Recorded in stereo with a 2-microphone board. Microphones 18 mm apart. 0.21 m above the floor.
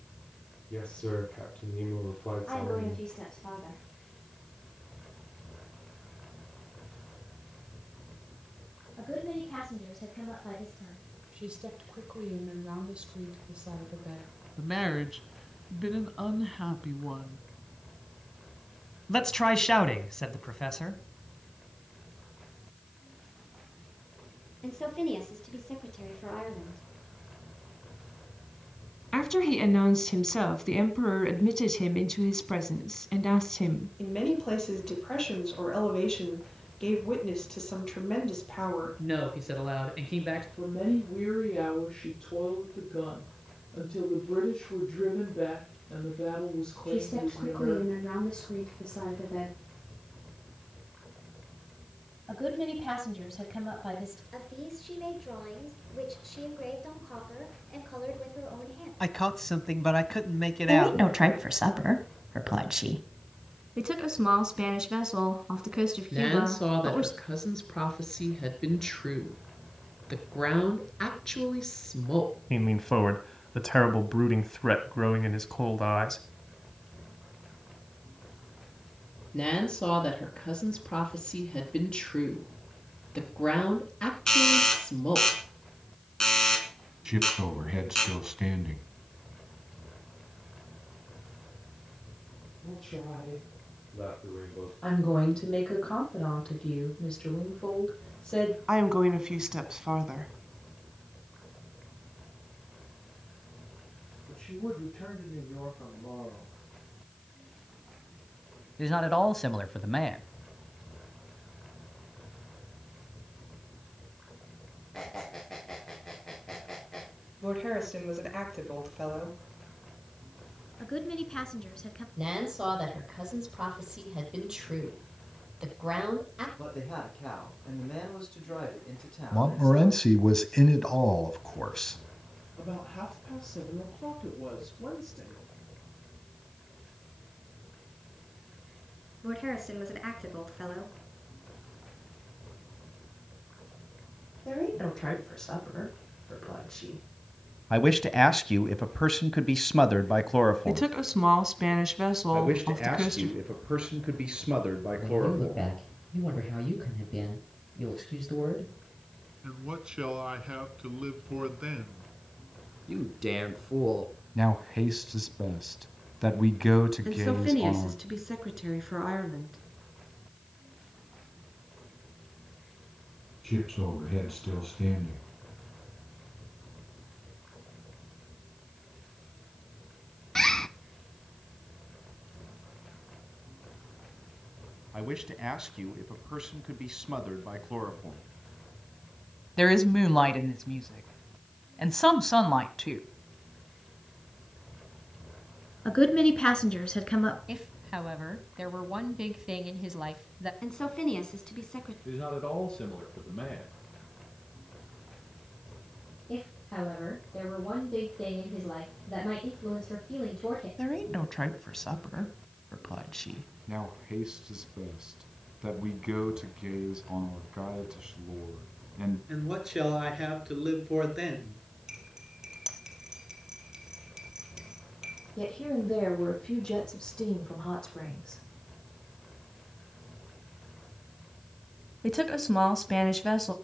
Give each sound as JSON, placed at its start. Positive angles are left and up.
{"t": 0.7, "sound": "a man speaking", "side_deg": 70, "distance_m": 5.5}
{"t": 2.5, "sound": "a woman speaking", "side_deg": 40, "distance_m": 8.0}
{"t": 9.0, "sound": "a woman speaking", "side_deg": 20, "distance_m": 8.0}
{"t": 11.3, "sound": "a woman speaking", "side_deg": -75, "distance_m": 6.0}
{"t": 14.6, "sound": "a woman speaking", "side_deg": -5, "distance_m": 1.4}
{"t": 19.1, "sound": "a man speaking", "side_deg": 25, "distance_m": 1.4}
{"t": 24.6, "sound": "a woman speaking", "side_deg": 25, "distance_m": 5.0}
{"t": 29.1, "sound": "a woman speaking", "side_deg": 20, "distance_m": 1.6}
{"t": 34.0, "sound": "a woman speaking", "side_deg": 25, "distance_m": 6.5}
{"t": 39.0, "sound": "a man speaking", "side_deg": -20, "distance_m": 3.5}
{"t": 40.6, "sound": "a woman speaking", "side_deg": 30, "distance_m": 7.5}
{"t": 46.8, "sound": "a woman speaking", "side_deg": 50, "distance_m": 9.0}
{"t": 52.3, "sound": "a woman speaking", "side_deg": -5, "distance_m": 6.5}
{"t": 54.3, "sound": "a woman speaking", "side_deg": 15, "distance_m": 5.0}
{"t": 59.0, "sound": "a man speaking", "side_deg": 20, "distance_m": 1.1}
{"t": 60.7, "sound": "a woman speaking", "side_deg": -30, "distance_m": 1.5}
{"t": 63.8, "sound": "a woman speaking", "side_deg": -50, "distance_m": 2.0}
{"t": 66.1, "sound": "a woman speaking", "side_deg": 35, "distance_m": 3.5}
{"t": 72.5, "sound": "a man speaking", "side_deg": 20, "distance_m": 1.0}
{"t": 79.3, "sound": "a woman speaking", "side_deg": 70, "distance_m": 3.5}
{"t": 84.3, "sound": "a doorbell", "side_deg": 30, "distance_m": 3.0}
{"t": 87.0, "sound": "a man speaking", "side_deg": -25, "distance_m": 1.8}
{"t": 92.6, "sound": "a man speaking", "side_deg": 15, "distance_m": 5.0}
{"t": 94.8, "sound": "a woman speaking", "side_deg": 50, "distance_m": 8.5}
{"t": 98.7, "sound": "a woman speaking", "side_deg": -40, "distance_m": 1.7}
{"t": 104.3, "sound": "a man speaking", "side_deg": 50, "distance_m": 10.0}
{"t": 108.8, "sound": "a man speaking", "side_deg": 20, "distance_m": 1.0}
{"t": 114.9, "sound": "a squeak", "side_deg": 25, "distance_m": 7.5}
{"t": 117.4, "sound": "a woman speaking", "side_deg": -5, "distance_m": 6.5}
{"t": 120.8, "sound": "a woman speaking", "side_deg": 35, "distance_m": 2.0}
{"t": 122.2, "sound": "a woman speaking", "side_deg": -35, "distance_m": 5.5}
{"t": 126.6, "sound": "a man speaking", "side_deg": 45, "distance_m": 8.5}
{"t": 129.3, "sound": "a man speaking", "side_deg": 25, "distance_m": 1.3}
{"t": 132.6, "sound": "a woman speaking", "side_deg": 30, "distance_m": 4.0}
{"t": 139.2, "sound": "a woman speaking", "side_deg": -10, "distance_m": 3.5}
{"t": 144.4, "sound": "a woman speaking", "side_deg": 25, "distance_m": 9.5}
{"t": 147.7, "sound": "a man speaking", "side_deg": 20, "distance_m": 0.9}
{"t": 150.7, "sound": "a woman speaking", "side_deg": -20, "distance_m": 1.7}
{"t": 152.3, "sound": "a man speaking", "side_deg": -70, "distance_m": 3.5}
{"t": 155.0, "sound": "a man speaking", "side_deg": 20, "distance_m": 4.5}
{"t": 159.4, "sound": "a man speaking", "side_deg": -50, "distance_m": 1.6}
{"t": 162.9, "sound": "a man speaking", "side_deg": -15, "distance_m": 1.9}
{"t": 164.3, "sound": "a man speaking", "side_deg": -5, "distance_m": 1.4}
{"t": 167.1, "sound": "a woman speaking", "side_deg": -5, "distance_m": 3.0}
{"t": 173.4, "sound": "a man speaking", "side_deg": 5, "distance_m": 7.5}
{"t": 180.3, "sound": "a bird", "side_deg": 35, "distance_m": 0.5}
{"t": 184.9, "sound": "a man speaking", "side_deg": -35, "distance_m": 1.7}
{"t": 189.6, "sound": "a woman speaking", "side_deg": 25, "distance_m": 1.1}
{"t": 195.8, "sound": "a woman speaking", "side_deg": 60, "distance_m": 2.0}
{"t": 197.5, "sound": "a woman speaking", "side_deg": -30, "distance_m": 1.5}
{"t": 200.6, "sound": "a woman speaking", "side_deg": 45, "distance_m": 2.5}
{"t": 202.1, "sound": "a man speaking", "side_deg": 55, "distance_m": 3.0}
{"t": 206.3, "sound": "a woman speaking", "side_deg": 30, "distance_m": 8.0}
{"t": 210.8, "sound": "a woman speaking", "side_deg": 20, "distance_m": 1.3}
{"t": 213.7, "sound": "a man speaking", "side_deg": -45, "distance_m": 2.0}
{"t": 219.3, "sound": "a man speaking", "side_deg": -30, "distance_m": 4.0}
{"t": 221.9, "sound": "cutlery clinking", "side_deg": -45, "distance_m": 3.5}
{"t": 225.4, "sound": "a woman speaking", "side_deg": 40, "distance_m": 8.5}
{"t": 232.0, "sound": "a woman speaking", "side_deg": 10, "distance_m": 1.3}